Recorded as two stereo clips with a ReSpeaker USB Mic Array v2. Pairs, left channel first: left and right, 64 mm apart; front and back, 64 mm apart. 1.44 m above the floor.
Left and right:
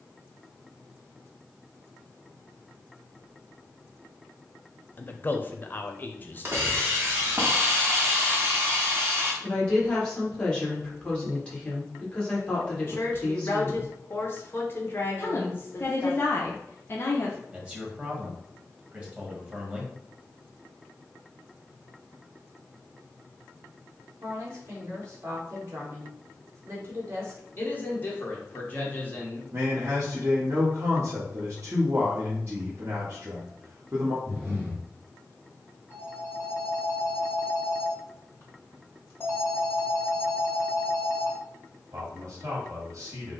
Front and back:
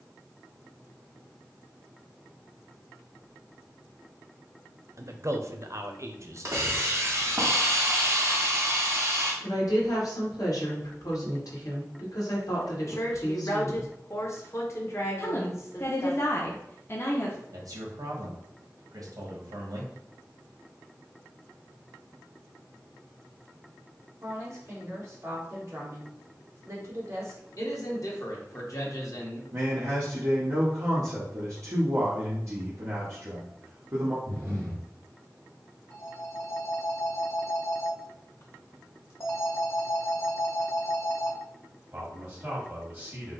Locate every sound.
5.0 s a man speaking: 150° left, 0.6 m
6.5 s a hiss: 140° right, 1.1 m
9.4 s a woman speaking: 20° left, 1.6 m
12.9 s a woman speaking: 40° left, 1.1 m
15.2 s a woman speaking: 45° left, 0.7 m
17.5 s a man speaking: 155° right, 1.4 m
24.2 s a woman speaking: 135° right, 1.7 m
27.6 s a man speaking: 30° left, 1.4 m
29.5 s a man speaking: 135° right, 1.1 m
34.3 s breathing: 140° right, 1.2 m
35.9 s a phone ringing: 40° left, 1.4 m
41.9 s a man speaking: 120° right, 2 m